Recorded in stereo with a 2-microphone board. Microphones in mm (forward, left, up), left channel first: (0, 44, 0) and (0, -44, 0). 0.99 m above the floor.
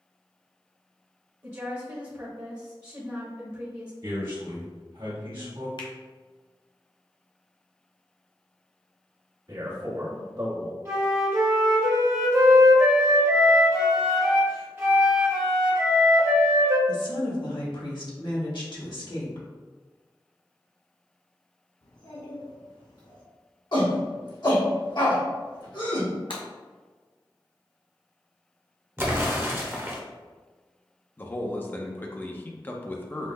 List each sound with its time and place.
1.4 s a woman speaking: 35° right (ahead or behind), 0.6 m
4.0 s a man speaking: 75° right (ahead or behind), 1.5 m
5.8 s a finger snap: 65° left (ahead or behind), 0.7 m
9.5 s a man speaking: 50° right (ahead or behind), 1.5 m
10.8 s a flute: 35° right (ahead or behind), 1.0 m
16.9 s a woman speaking: 65° left (ahead or behind), 1.2 m
21.8 s a child speaking: 70° left (ahead or behind), 1.1 m
23.7 s a shout: 55° left (ahead or behind), 1.6 m
26.3 s breaking glass: 75° left (ahead or behind), 0.7 m
29.0 s an explosion: 25° right (ahead or behind), 0.6 m
31.2 s a man speaking: 20° left (ahead or behind), 0.5 m